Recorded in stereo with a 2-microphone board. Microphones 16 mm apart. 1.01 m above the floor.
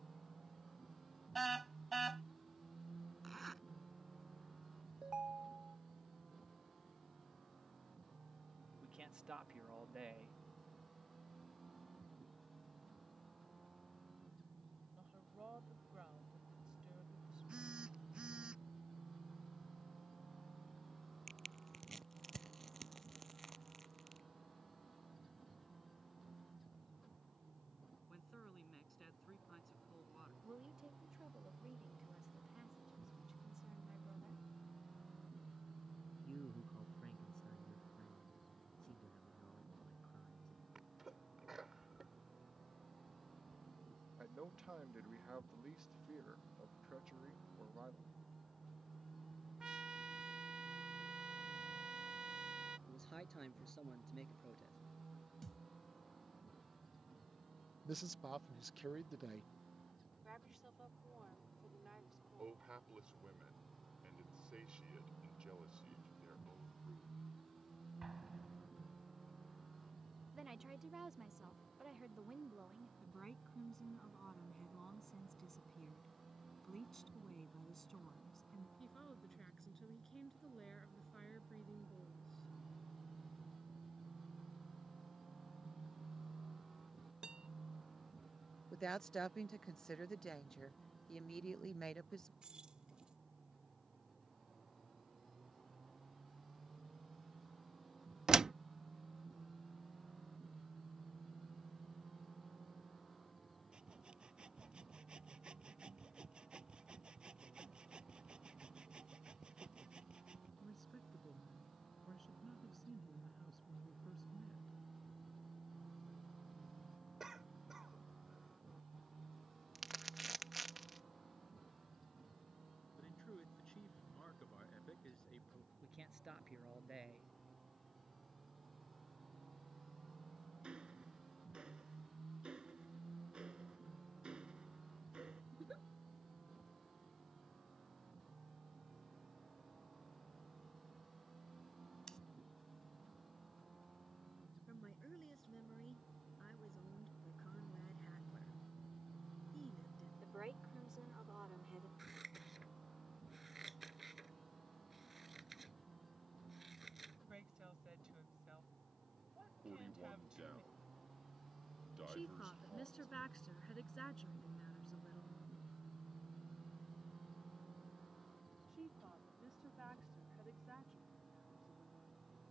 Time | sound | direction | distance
1.4 | a car horn | 5° left (ahead or behind) | ?
3.2 | a zipper | 10° left (ahead or behind) | ?
5.0 | a ringtone | 70° right (ahead or behind) | ?
8.8 | a man speaking | 65° right (ahead or behind) | ?
14.9 | a woman speaking | 65° right (ahead or behind) | ?
17.5 | a phone buzzing | 80° right | ?
21.3 | crushing | 20° left (ahead or behind) | ?
28.1 | a man speaking | 10° left (ahead or behind) | ?
30.4 | a woman speaking | 40° right (ahead or behind) | ?
36.2 | a man speaking | 45° left (ahead or behind) | ?
40.8 | a sneeze | 20° right (ahead or behind) | ?
44.2 | a man speaking | 40° right (ahead or behind) | ?
49.6 | a trumpet | 55° right (ahead or behind) | ?
52.9 | a man speaking | 30° left (ahead or behind) | ?
55.4 | a thud | 20° left (ahead or behind) | ?
57.9 | a man speaking | 5° right (ahead or behind) | ?
60.2 | a woman speaking | 25° right (ahead or behind) | ?
62.4 | a man speaking | 80° right | ?
68.0 | an explosion | 15° right (ahead or behind) | ?
70.3 | a woman speaking | 25° right (ahead or behind) | ?
73.0 | a woman speaking | 20° left (ahead or behind) | ?
78.8 | a woman speaking | 25° left (ahead or behind) | ?
85.5 | a phone buzzing | 80° right | ?
87.2 | a guitar | 75° right (ahead or behind) | ?
88.7 | a woman speaking | 35° left (ahead or behind) | ?
92.4 | keys jangling | 80° right | ?
98.3 | a door slam | 45° right (ahead or behind) | ?
103.7 | sawing | 80° right | ?
110.6 | a woman speaking | 10° left (ahead or behind) | ?
117.2 | a cough | 30° right (ahead or behind) | ?
119.8 | crumpling | 5° right (ahead or behind) | ?
123.0 | a man speaking | 50° left (ahead or behind) | ?
125.8 | a man speaking | 25° right (ahead or behind) | ?
130.6 | ticking | 75° right (ahead or behind) | ?
135.5 | a giggle | 20° right (ahead or behind) | ?
142.1 | scissors | 40° left (ahead or behind) | ?
144.7 | a woman speaking | 20° left (ahead or behind) | ?
150.2 | a woman speaking | 45° right (ahead or behind) | ?
152.0 | scissors | 10° right (ahead or behind) | ?
157.3 | a woman speaking | 55° right (ahead or behind) | ?
159.6 | a man speaking | 45° right (ahead or behind) | ?
162.1 | a woman speaking | 35° left (ahead or behind) | ?
168.7 | a woman speaking | 30° right (ahead or behind) | ?